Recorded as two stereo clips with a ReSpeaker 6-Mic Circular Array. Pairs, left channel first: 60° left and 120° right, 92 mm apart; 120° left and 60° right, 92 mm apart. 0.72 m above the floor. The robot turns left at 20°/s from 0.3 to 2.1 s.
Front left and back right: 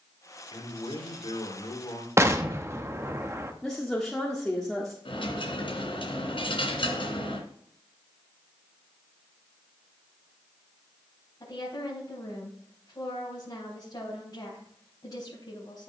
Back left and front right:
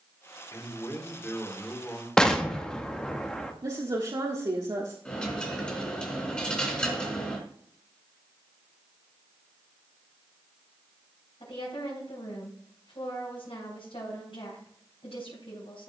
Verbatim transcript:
And when there are no wrong This is O'Shaughnessy. Is us. At the other end of the room, Flora was now bestowed on Jack the disreputable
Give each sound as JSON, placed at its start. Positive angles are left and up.
{"t": 0.5, "sound": "a man speaking", "azimuth_deg": 75, "distance_m": 2.0}
{"t": 2.2, "sound": "an explosion", "azimuth_deg": -160, "distance_m": 1.0}
{"t": 3.6, "sound": "a woman speaking", "azimuth_deg": -25, "distance_m": 1.5}
{"t": 5.0, "sound": "a dropped coin", "azimuth_deg": 40, "distance_m": 3.0}
{"t": 11.4, "sound": "a woman speaking", "azimuth_deg": 105, "distance_m": 4.0}